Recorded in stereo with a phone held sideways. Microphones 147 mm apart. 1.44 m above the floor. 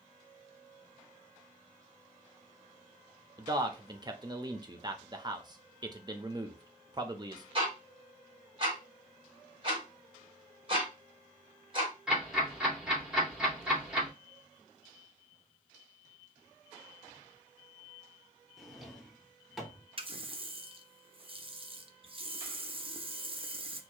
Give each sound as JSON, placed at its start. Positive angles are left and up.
{"t": 3.4, "sound": "a man speaking", "side_deg": -30, "distance_m": 0.7}
{"t": 7.5, "sound": "ticking", "side_deg": -35, "distance_m": 2.5}
{"t": 12.1, "sound": "ticking", "side_deg": -5, "distance_m": 2.0}
{"t": 18.6, "sound": "a drawer", "side_deg": 0, "distance_m": 0.8}
{"t": 20.0, "sound": "a running tap", "side_deg": -40, "distance_m": 0.6}